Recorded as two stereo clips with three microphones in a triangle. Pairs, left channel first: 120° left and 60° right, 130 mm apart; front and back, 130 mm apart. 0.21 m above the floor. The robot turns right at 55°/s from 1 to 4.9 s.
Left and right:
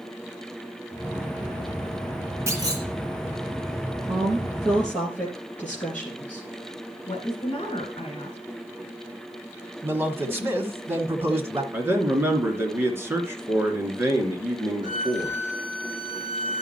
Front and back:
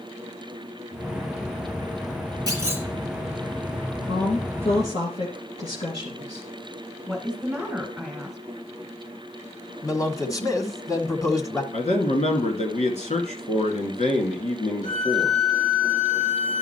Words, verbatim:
Calm, philosophic discussions. What is the matter? I asked. Melancthon Smith then proposed... Ra- I then remembered that we had searched for it in vain the evening before.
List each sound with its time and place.
2.5 s a clunk: 125° right, 2 m; by 2.9 s 100° right, 2 m
4.1 s a woman speaking: 5° right, 3 m; by 6.5 s 40° left, 3 m
7.1 s a woman speaking: 90° left, 1.8 m
9.8 s a man speaking: 15° right, 1.5 m
11.7 s a man speaking: 10° left, 2.5 m
14.8 s a violin: 5° right, 7 m